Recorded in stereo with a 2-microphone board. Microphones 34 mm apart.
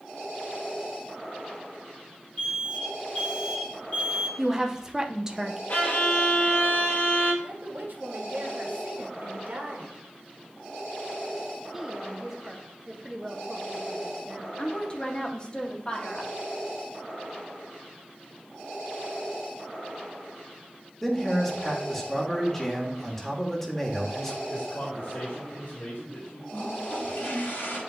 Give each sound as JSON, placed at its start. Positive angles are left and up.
{"t": 2.4, "sound": "an alarm", "side_deg": 40, "distance_m": 2.5}
{"t": 4.4, "sound": "a woman speaking", "side_deg": -15, "distance_m": 0.7}
{"t": 5.7, "sound": "a violin", "side_deg": 55, "distance_m": 1.6}
{"t": 7.4, "sound": "a woman speaking", "side_deg": -75, "distance_m": 2.0}
{"t": 11.7, "sound": "a woman speaking", "side_deg": -15, "distance_m": 1.4}
{"t": 14.6, "sound": "a woman speaking", "side_deg": 30, "distance_m": 1.3}
{"t": 21.0, "sound": "a man speaking", "side_deg": 10, "distance_m": 1.5}
{"t": 24.5, "sound": "a man speaking", "side_deg": 55, "distance_m": 3.5}
{"t": 26.5, "sound": "a toilet flushing", "side_deg": 75, "distance_m": 2.0}